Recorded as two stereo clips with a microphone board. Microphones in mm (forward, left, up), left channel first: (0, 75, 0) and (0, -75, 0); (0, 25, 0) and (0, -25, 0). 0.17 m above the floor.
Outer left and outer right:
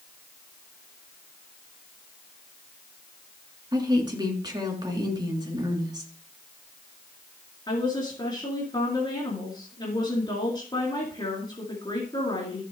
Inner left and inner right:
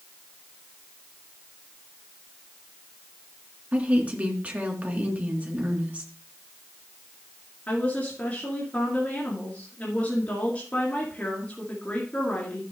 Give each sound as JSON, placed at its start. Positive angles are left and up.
{"t": 3.7, "sound": "a woman speaking", "side_deg": -30, "distance_m": 2.0}
{"t": 7.7, "sound": "a woman speaking", "side_deg": 30, "distance_m": 2.5}